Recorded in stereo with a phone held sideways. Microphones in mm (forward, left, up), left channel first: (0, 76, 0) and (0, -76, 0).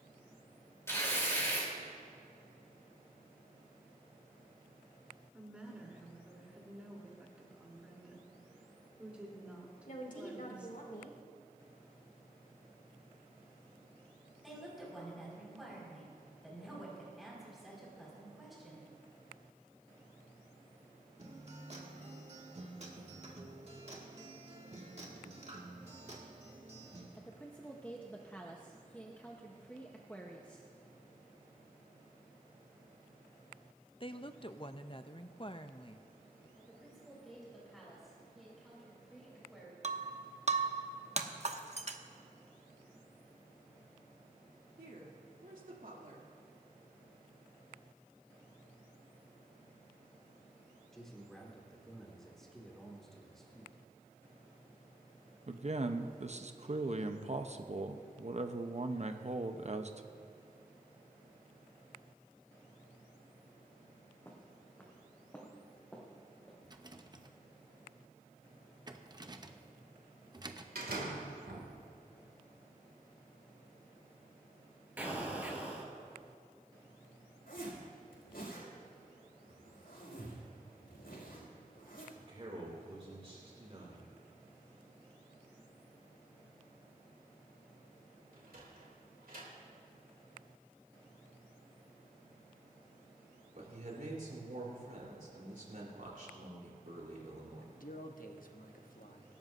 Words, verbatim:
The manor, however, had no effect upon Brendan, who did not. No, indeed, not if you want me. They looked at one another inquiringly, but no one could answer such a puzzling question. At the principal gate of the palace, he encountered three equerries. They looked at one another inquiringly. At the principal gate of the palace, he encountered three equerries. Here, where's the butler? Jason grabbed up the gun as it skidded almost to his feet. Again, this is clearly impossible, whatever one may hold as to He had made some warm friends, and this meant much among the early Illinois. Dear old days when I could fly.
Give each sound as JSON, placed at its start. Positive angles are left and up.
{"t": 0.9, "sound": "tearing paper", "side_deg": 20, "distance_m": 3.5}
{"t": 5.3, "sound": "a woman speaking", "side_deg": -10, "distance_m": 3.5}
{"t": 9.9, "sound": "a woman speaking", "side_deg": 60, "distance_m": 2.5}
{"t": 14.4, "sound": "a woman speaking", "side_deg": 0, "distance_m": 5.5}
{"t": 21.2, "sound": "a guitar", "side_deg": -45, "distance_m": 2.0}
{"t": 27.2, "sound": "a woman speaking", "side_deg": 10, "distance_m": 1.0}
{"t": 34.0, "sound": "a woman speaking", "side_deg": 35, "distance_m": 0.6}
{"t": 36.6, "sound": "a woman speaking", "side_deg": 0, "distance_m": 3.5}
{"t": 39.8, "sound": "breaking glass", "side_deg": -45, "distance_m": 0.8}
{"t": 44.8, "sound": "a woman speaking", "side_deg": -60, "distance_m": 2.5}
{"t": 50.9, "sound": "a man speaking", "side_deg": 5, "distance_m": 3.5}
{"t": 55.5, "sound": "a man speaking", "side_deg": -45, "distance_m": 0.8}
{"t": 64.2, "sound": "footsteps", "side_deg": 15, "distance_m": 2.5}
{"t": 66.7, "sound": "a rattle", "side_deg": -30, "distance_m": 0.8}
{"t": 70.8, "sound": "a door slam", "side_deg": -85, "distance_m": 2.5}
{"t": 75.0, "sound": "an explosion", "side_deg": -10, "distance_m": 2.5}
{"t": 77.5, "sound": "a zipper", "side_deg": 80, "distance_m": 4.5}
{"t": 82.2, "sound": "a man speaking", "side_deg": -40, "distance_m": 2.5}
{"t": 88.3, "sound": "a sliding door", "side_deg": -75, "distance_m": 3.0}
{"t": 93.5, "sound": "a man speaking", "side_deg": -60, "distance_m": 3.5}
{"t": 97.7, "sound": "a man speaking", "side_deg": 65, "distance_m": 1.1}